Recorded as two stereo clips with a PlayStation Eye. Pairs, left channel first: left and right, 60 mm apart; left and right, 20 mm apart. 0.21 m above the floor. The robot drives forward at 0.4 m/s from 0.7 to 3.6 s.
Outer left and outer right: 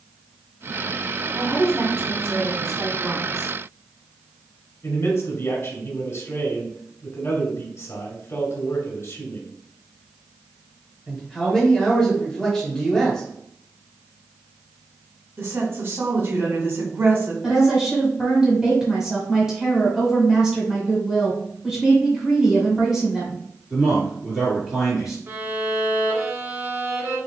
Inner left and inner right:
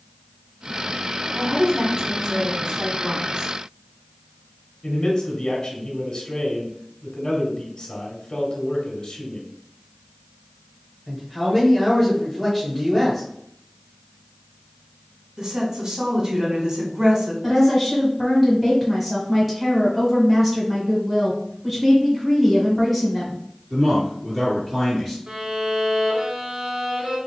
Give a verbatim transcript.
Well, how does that change the way that the study goes? And how many hours of reflection do you ask? The sense of solitude under this aggressive. But as I should have burned and baked myself, my terror overmastered my good will, which made me greedy of embracing them. The monk, without replying, ex-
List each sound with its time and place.
1.3 s a woman speaking: 40° right (ahead or behind), 1.9 m; by 3.5 s 45° right (ahead or behind), 1.6 m
4.8 s a man speaking: 45° left (ahead or behind), 1.4 m
11.1 s a man speaking: 10° left (ahead or behind), 1.3 m
15.4 s a woman speaking: 45° right (ahead or behind), 1.4 m
17.4 s a woman speaking: 10° right (ahead or behind), 1.5 m
23.7 s a man speaking: 10° right (ahead or behind), 1.8 m
25.3 s a violin: 45° right (ahead or behind), 2 m